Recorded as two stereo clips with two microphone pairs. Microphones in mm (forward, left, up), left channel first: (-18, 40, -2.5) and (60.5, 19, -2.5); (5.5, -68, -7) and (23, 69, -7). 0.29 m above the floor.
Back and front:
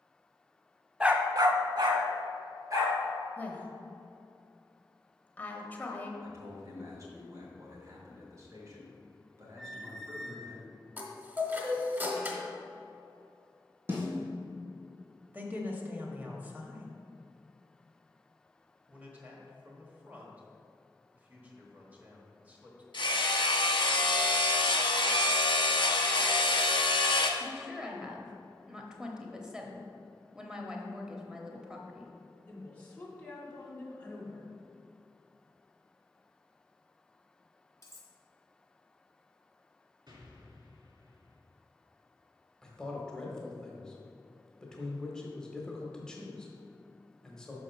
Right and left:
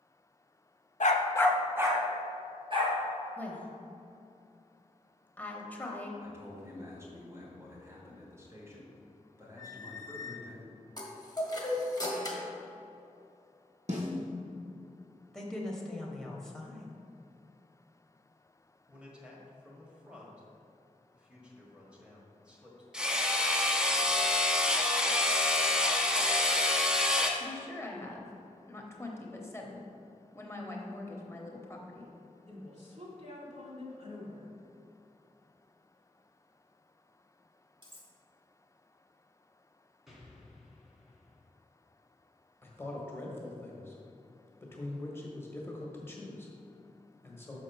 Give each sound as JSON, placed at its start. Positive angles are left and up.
{"t": 1.0, "sound": "a dog barking", "azimuth_deg": -90, "distance_m": 0.7}
{"t": 3.4, "sound": "a woman speaking", "azimuth_deg": -160, "distance_m": 0.9}
{"t": 6.2, "sound": "a man speaking", "azimuth_deg": 20, "distance_m": 2.0}
{"t": 9.6, "sound": "a squeak", "azimuth_deg": -115, "distance_m": 0.5}
{"t": 11.0, "sound": "a chime", "azimuth_deg": -60, "distance_m": 1.1}
{"t": 13.9, "sound": "a snare drum", "azimuth_deg": 50, "distance_m": 2.5}
{"t": 15.3, "sound": "a woman speaking", "azimuth_deg": -15, "distance_m": 1.1}
{"t": 18.9, "sound": "a man speaking", "azimuth_deg": 15, "distance_m": 1.5}
{"t": 22.9, "sound": "hammering", "azimuth_deg": 165, "distance_m": 0.8}
{"t": 27.4, "sound": "a woman speaking", "azimuth_deg": -75, "distance_m": 0.9}
{"t": 32.5, "sound": "a woman speaking", "azimuth_deg": 95, "distance_m": 2.0}
{"t": 37.8, "sound": "cutlery clinking", "azimuth_deg": 125, "distance_m": 1.2}
{"t": 40.1, "sound": "an explosion", "azimuth_deg": -5, "distance_m": 2.0}
{"t": 42.6, "sound": "a man speaking", "azimuth_deg": -130, "distance_m": 1.2}